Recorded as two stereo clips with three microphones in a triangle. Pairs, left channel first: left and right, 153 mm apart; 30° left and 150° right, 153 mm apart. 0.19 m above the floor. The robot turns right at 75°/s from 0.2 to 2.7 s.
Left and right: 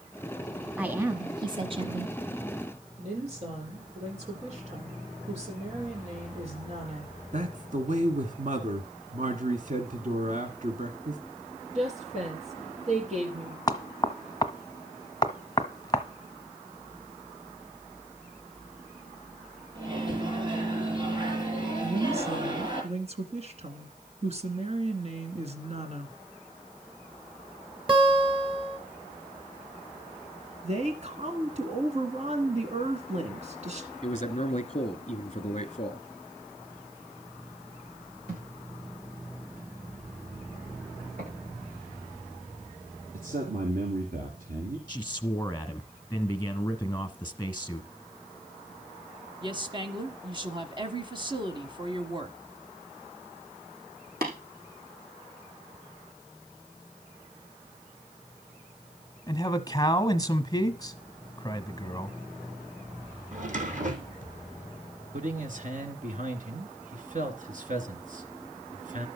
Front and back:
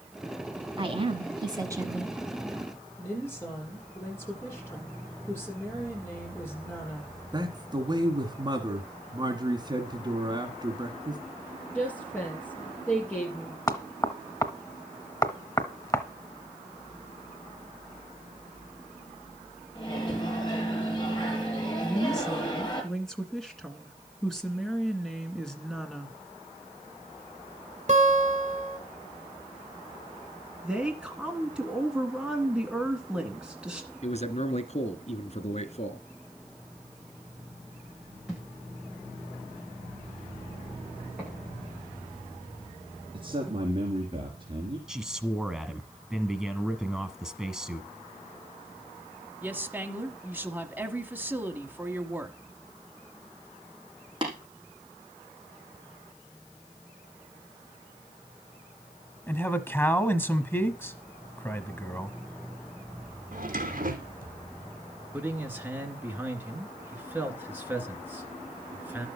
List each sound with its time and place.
0.8 s a woman speaking: 170° right, 1.2 m; by 2.1 s 65° right, 1.2 m
3.0 s a woman speaking: 45° right, 8 m
7.3 s a man speaking: 95° right, 1.6 m
11.8 s a woman speaking: 50° right, 4 m
13.7 s knocking: 65° left, 1.2 m
19.8 s a microwave: 30° right, 4 m
21.8 s a woman speaking: 55° right, 2 m
27.9 s a guitar: 130° right, 2 m
30.6 s a woman speaking: 65° right, 1.8 m
34.0 s a man speaking: 55° left, 1.9 m
38.3 s a thud: 65° right, 9.5 m
43.1 s a man speaking: 95° right, 3 m
44.9 s a man speaking: 125° left, 1.3 m
49.4 s a woman speaking: 80° right, 1.5 m
54.2 s tapping: 90° right, 6.5 m
59.3 s a man speaking: 85° left, 1.3 m
63.3 s a drawer: 125° right, 2 m
65.1 s a man speaking: 75° right, 2.5 m